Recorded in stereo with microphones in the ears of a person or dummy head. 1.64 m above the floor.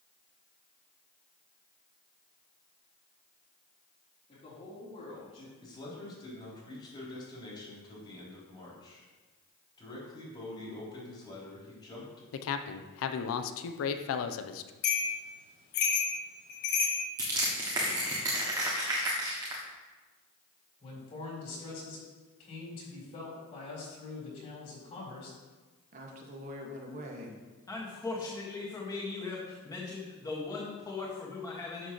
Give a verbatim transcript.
Gypsy's letters did not reach their destination till the end of March. Directly Bodhi opened his letter, he jumped. The captain, having lost two brave fellows of his... When foreign distresses came to be felt by us through the channels of commerce... After the lawyer went away... Unfortunately for me, you have mentioned the one poet for whom I have any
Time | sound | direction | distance
4.3 | a man speaking | 35° left (ahead or behind) | 4 m
5.6 | a man speaking | 25° left (ahead or behind) | 4.5 m
12.3 | a man speaking | 85° left | 0.9 m
14.8 | a bell | 50° left (ahead or behind) | 2 m
17.2 | crushing | 15° right (ahead or behind) | 1.4 m
20.8 | a man speaking | 40° left (ahead or behind) | 4.5 m
25.9 | a woman speaking | 45° right (ahead or behind) | 1.9 m
27.7 | a man speaking | 10° left (ahead or behind) | 1.9 m